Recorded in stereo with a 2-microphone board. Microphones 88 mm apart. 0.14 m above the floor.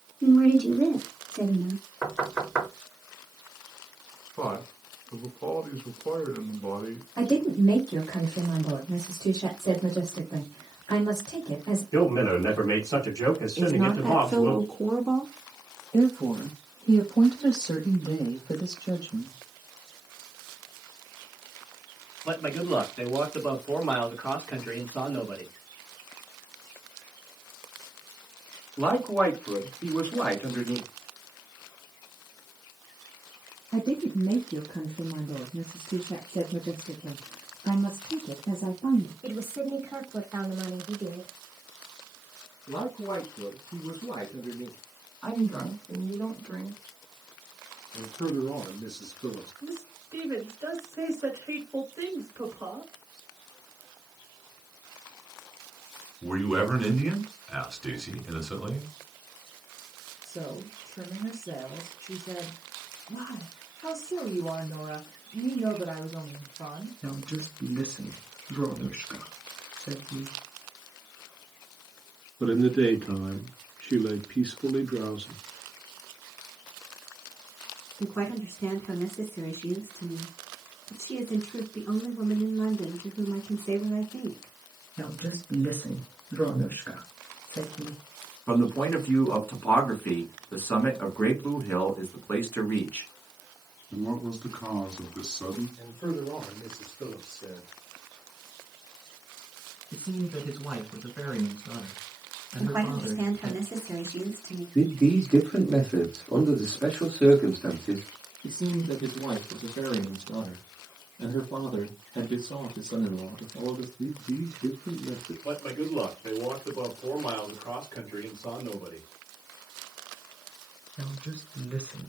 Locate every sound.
0.2 s a woman speaking: 15° left (ahead or behind), 1.7 m
2.0 s knocking: 5° left (ahead or behind), 1.5 m
4.4 s a man speaking: 20° left (ahead or behind), 1.1 m
7.2 s a woman speaking: 45° left (ahead or behind), 2.5 m
11.9 s a man speaking: 40° left (ahead or behind), 3 m
13.6 s a woman speaking: 5° right (ahead or behind), 1.1 m
15.9 s a woman speaking: 50° left (ahead or behind), 3 m
22.2 s a man speaking: 15° left (ahead or behind), 1.2 m
28.8 s a man speaking: 15° left (ahead or behind), 1.5 m
33.7 s a woman speaking: 60° left (ahead or behind), 2.5 m
39.2 s a woman speaking: 30° right (ahead or behind), 1.1 m
42.7 s a man speaking: 50° left (ahead or behind), 2 m
45.2 s a woman speaking: 10° left (ahead or behind), 1.6 m
47.9 s a man speaking: 50° left (ahead or behind), 2.5 m
49.6 s a woman speaking: 35° right (ahead or behind), 1.6 m
56.2 s a man speaking: 5° right (ahead or behind), 1.1 m
60.2 s a woman speaking: 35° left (ahead or behind), 3 m
67.0 s a woman speaking: 15° right (ahead or behind), 1.7 m
72.4 s a man speaking: 15° left (ahead or behind), 2 m
78.0 s a woman speaking: 25° left (ahead or behind), 1.1 m
85.0 s a woman speaking: 20° left (ahead or behind), 1.2 m
88.5 s a man speaking: 25° left (ahead or behind), 1.3 m
93.9 s a man speaking: 10° right (ahead or behind), 1.9 m
95.8 s a man speaking: 40° left (ahead or behind), 2.5 m
99.9 s a man speaking: 15° right (ahead or behind), 1.5 m
102.6 s a woman speaking: 30° right (ahead or behind), 1.5 m
104.8 s a man speaking: 20° left (ahead or behind), 1.4 m
108.4 s a man speaking: 60° left (ahead or behind), 3 m
114.0 s a man speaking: 50° left (ahead or behind), 2.0 m
115.4 s a man speaking: 50° left (ahead or behind), 3.5 m
121.0 s a woman speaking: 15° right (ahead or behind), 1.4 m